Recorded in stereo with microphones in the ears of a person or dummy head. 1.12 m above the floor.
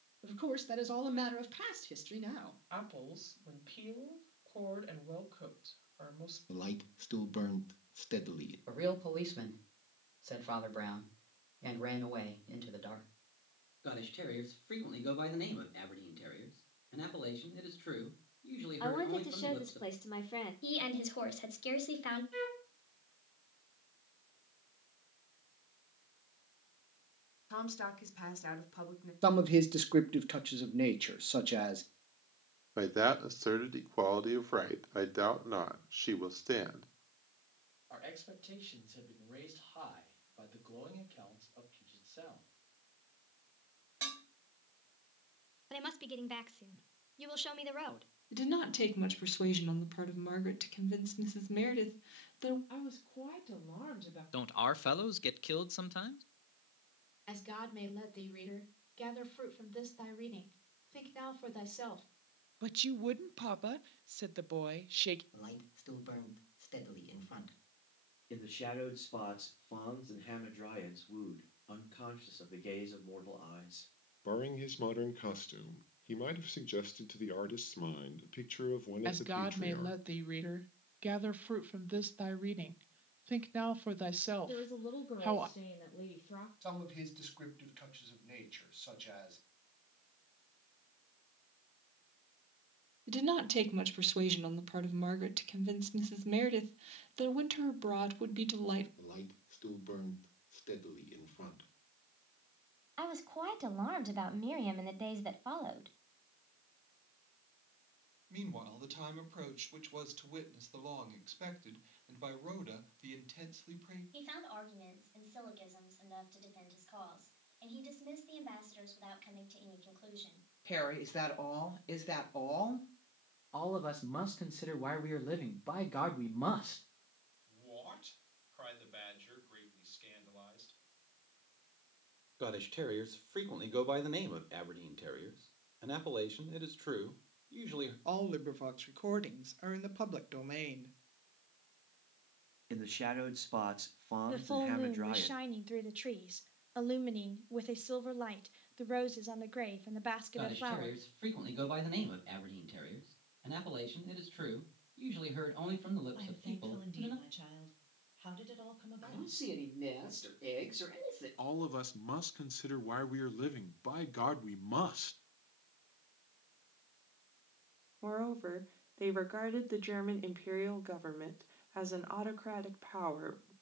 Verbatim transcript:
Of course, that is all a matter of past history now. Apples, when peeled, cored, and well cooked, are most... The light still burned steadily. A real policeman, said Father Brown, and ran away into the dark. Scottish Terriers frequently go by the name of Aberdeen Terriers. An appellation, it is true, usually heard only from the lips of... I wanted to show this place to my friend. He and his horse had scarcely found... Comstock has passed out of public... Some of his descriptive touches of nature, such as... By that asserted equality of right, I doubt not she will stand. Our expectations have been raised high by the glowing accounts of Puget Sound. But I must be getting back soon. You will show me the road. It did not take much persuasion on the part of Margaret to convince Missus Meredith, though I was quite alarmed about... Don't our fellows get killed sometimes? As God may let thee, reader, gather fruit from this thy reading. Think now for thyself. But you wouldn't, Papa, said the boy, shaking. The light still burned steadily in front. In the shadowed spots, fauns and hamadryads wooed, unconscious of the gaze of mortal eyes. Barring his modern costume, he might have suggested to the artist's mind a picture of one of the patriarchs. As God may let thee, reader, gather fruit from this thy reading. Think now for thyself. There was a little girl How staying at Lady Throck. Some of his descriptive touches of nature, such as... It did not take much persuasion on the part of Margaret to convince Missus Meredith that a winter abroad would be delightful. The light still burned steadily in front. I was quite alarmed about Miriam in the days that followed. Meanwhile, the time approached which was to witness the long expected, and by Rhoda, the intensely prayed... He found arguments and syllogisms enough to defend his cause, and he dismissed the ambassadors without coming to any conclusion. Harry, is that all? Is that all? All of us must consider why we are living. By God, we must. What? Cried the Badger, greatly scandalized. Scottish Terriers frequently go by the name of Aberdeen Terriers. An appellation, it is true, usually... All LibriVox recordings are in the public domain. In the shadowed spots, fauns and hamadryads... The full moon was shining through the trees, illumining with a silver light the roses on the grave and the basket Scottish of flowers. Scottish Terriers frequently go by the name of Aberdeen Terriers. An appellation, it is true, usually heard only from the lips of people... I am thankful indeed, my child. How did it all come about? I don't see any nest or eggs or anything. All of us must consider why we are living. By God, we must. Moreover, they regarded the German imperial government as an autocratic power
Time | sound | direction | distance
0.2 | a man speaking | 35° right (ahead or behind) | 1.4 m
2.7 | a woman speaking | 25° right (ahead or behind) | 5 m
6.5 | a man speaking | 40° left (ahead or behind) | 1.5 m
8.7 | a man speaking | 20° right (ahead or behind) | 5 m
13.8 | a man speaking | 55° left (ahead or behind) | 2 m
18.8 | a woman speaking | 15° left (ahead or behind) | 0.7 m
20.6 | a woman speaking | 65° left (ahead or behind) | 2.0 m
22.3 | a flute | 5° left (ahead or behind) | 1.7 m
27.5 | a woman speaking | 90° left | 1.4 m
29.2 | a man speaking | 30° right (ahead or behind) | 0.5 m
32.8 | a man speaking | 20° right (ahead or behind) | 0.7 m
37.9 | a man speaking | 10° right (ahead or behind) | 5.5 m
44.0 | dishes clattering | 15° right (ahead or behind) | 3.5 m
45.7 | a woman speaking | 5° right (ahead or behind) | 0.8 m
48.3 | a woman speaking | 60° left (ahead or behind) | 1.5 m
52.7 | a woman speaking | 25° left (ahead or behind) | 2.5 m
54.3 | a man speaking | 70° left (ahead or behind) | 0.5 m
57.3 | a woman speaking | 5° left (ahead or behind) | 3.5 m
62.6 | a woman speaking | 60° right (ahead or behind) | 0.6 m
65.3 | a man speaking | 65° left (ahead or behind) | 2.5 m
68.3 | a man speaking | 35° left (ahead or behind) | 2.0 m
74.2 | a man speaking | 35° left (ahead or behind) | 0.7 m
79.0 | a woman speaking | 5° right (ahead or behind) | 1.0 m
84.5 | a woman speaking | 40° left (ahead or behind) | 1.1 m
86.6 | a man speaking | centre (ahead or behind) | 6 m
93.1 | a woman speaking | 35° right (ahead or behind) | 1.4 m
99.0 | a man speaking | 45° left (ahead or behind) | 3 m
103.0 | a woman speaking | 20° right (ahead or behind) | 1.1 m
108.3 | a woman speaking | 45° right (ahead or behind) | 2 m
114.1 | a woman speaking | 5° right (ahead or behind) | 7 m
120.7 | a woman speaking | 20° left (ahead or behind) | 2.0 m
123.5 | a man speaking | 10° left (ahead or behind) | 1.2 m
127.5 | a man speaking | 5° right (ahead or behind) | 7 m
132.4 | a man speaking | 20° right (ahead or behind) | 1.0 m
138.1 | a woman speaking | 40° right (ahead or behind) | 0.7 m
142.7 | a man speaking | 50° right (ahead or behind) | 0.9 m
144.3 | a woman speaking | 5° right (ahead or behind) | 1.2 m
150.4 | a man speaking | 25° right (ahead or behind) | 5 m
156.2 | a woman speaking | 40° right (ahead or behind) | 5 m
159.0 | a man speaking | 10° right (ahead or behind) | 3 m
161.4 | a man speaking | 60° left (ahead or behind) | 0.6 m
168.0 | a woman speaking | 15° right (ahead or behind) | 0.8 m